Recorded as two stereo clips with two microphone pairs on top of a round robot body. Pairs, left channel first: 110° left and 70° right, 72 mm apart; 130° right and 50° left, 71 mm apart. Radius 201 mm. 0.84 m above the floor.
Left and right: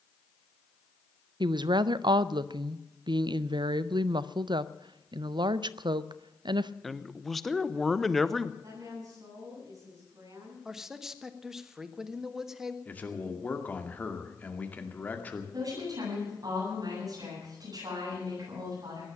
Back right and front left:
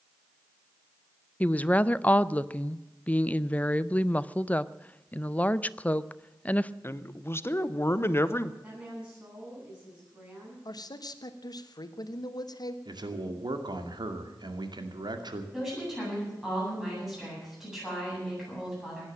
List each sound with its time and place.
1.4 s a woman speaking: 60° right, 0.6 m
6.8 s a man speaking: 175° right, 1.2 m
8.6 s a woman speaking: 30° right, 10 m
10.7 s a man speaking: 155° right, 1.4 m
12.8 s a man speaking: 45° left, 2.5 m
15.5 s a woman speaking: 35° right, 9 m